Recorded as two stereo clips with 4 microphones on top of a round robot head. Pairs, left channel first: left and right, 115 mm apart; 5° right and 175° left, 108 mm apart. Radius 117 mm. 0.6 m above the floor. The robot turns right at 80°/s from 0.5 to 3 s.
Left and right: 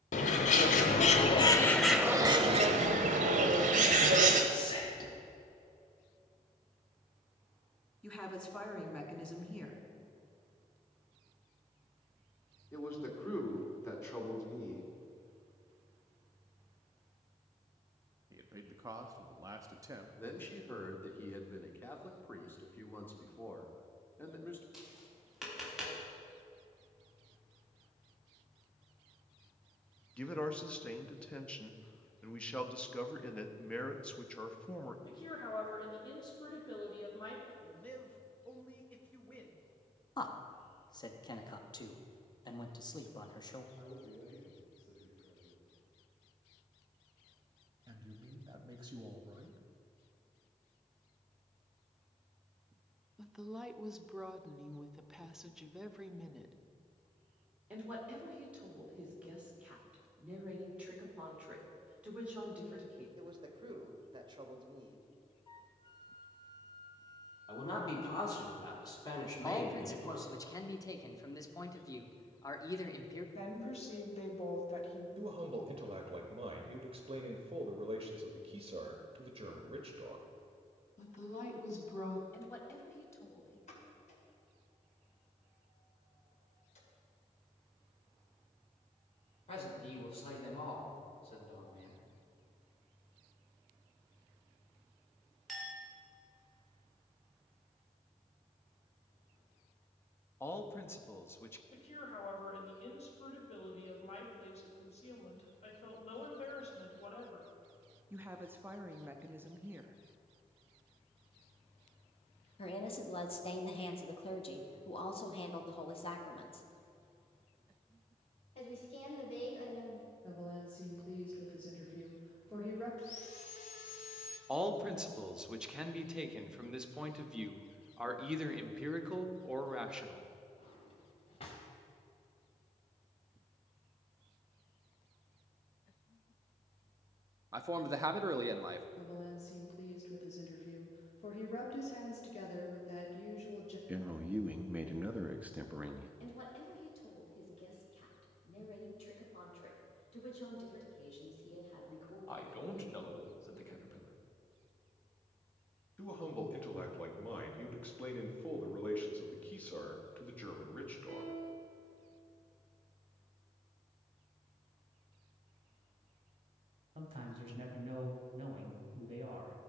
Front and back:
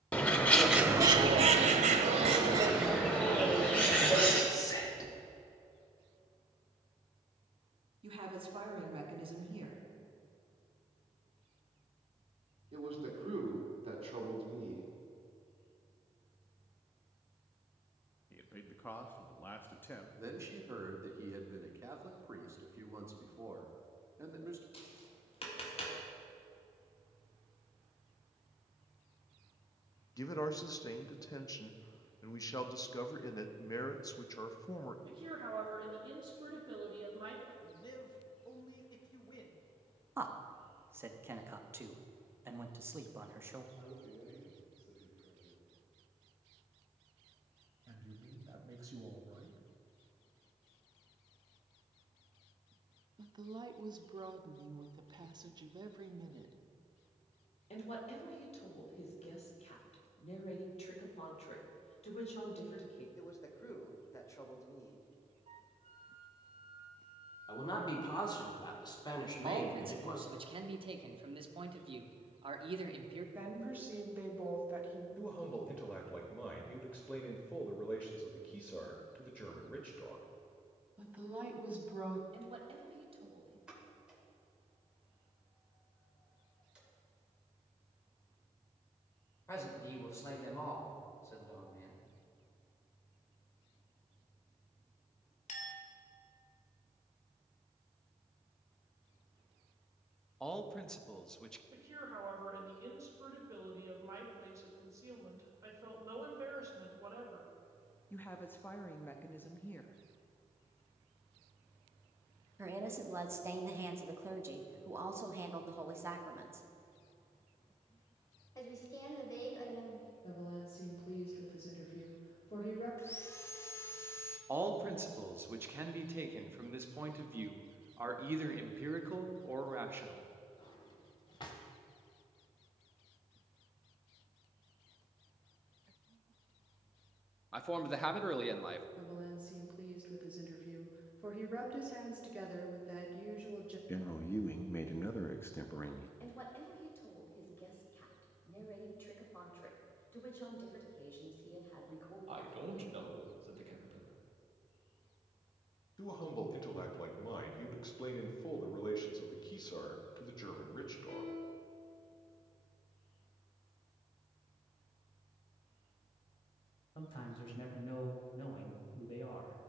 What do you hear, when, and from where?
0.1 s a bird: 70° left, 0.7 m; by 4.4 s 90° right, 0.7 m
4.5 s whispering: 50° left, 1.9 m
8.0 s a woman speaking: 170° left, 1.9 m
12.7 s a man speaking: 155° left, 2.5 m
18.3 s a man speaking: 60° right, 0.6 m
20.2 s a man speaking: 145° left, 1.3 m
24.7 s tapping: straight ahead, 1.8 m
30.2 s a man speaking: 20° left, 0.8 m
35.0 s a woman speaking: 135° left, 1.7 m
37.6 s a man speaking: 20° left, 1.4 m
40.2 s a man speaking: 115° left, 1.0 m
43.8 s a man speaking: 35° left, 2.5 m
47.9 s a man speaking: 140° right, 0.9 m
53.2 s a woman speaking: 175° right, 0.8 m
57.7 s a woman speaking: 10° right, 2 m
63.1 s a man speaking: 60° right, 1.2 m
65.5 s a flute: 145° left, 1.0 m
67.5 s a man speaking: 40° left, 1.8 m
69.4 s a man speaking: 145° left, 1.1 m
73.3 s a woman speaking: 100° left, 1.8 m
75.2 s a man speaking: 80° right, 1.0 m
81.0 s a woman speaking: 95° left, 3.5 m
82.3 s a woman speaking: 155° left, 2 m
83.7 s a pop: 90° left, 2.5 m
89.5 s a man speaking: 55° left, 3 m
95.5 s a clink: straight ahead, 1.4 m
100.4 s a man speaking: 70° left, 0.8 m
101.7 s a woman speaking: 110° left, 2.5 m
108.1 s a woman speaking: 45° right, 0.6 m
112.6 s a woman speaking: 110° left, 1.3 m
118.5 s a woman speaking: 50° left, 2.5 m
120.2 s a woman speaking: 15° left, 1.5 m
123.0 s sawing: 60° left, 0.5 m
124.5 s a man speaking: 165° right, 0.9 m
130.6 s a drawer: 40° left, 0.9 m
137.5 s a man speaking: 90° right, 0.6 m
139.0 s a woman speaking: 95° left, 1.3 m
143.9 s a man speaking: 30° right, 0.6 m
146.2 s a woman speaking: 65° left, 2.5 m
152.3 s a man speaking: 155° left, 1.8 m
156.0 s a man speaking: 20° left, 1.4 m
161.1 s a piano: 15° right, 2.5 m
166.9 s a man speaking: 50° right, 1.8 m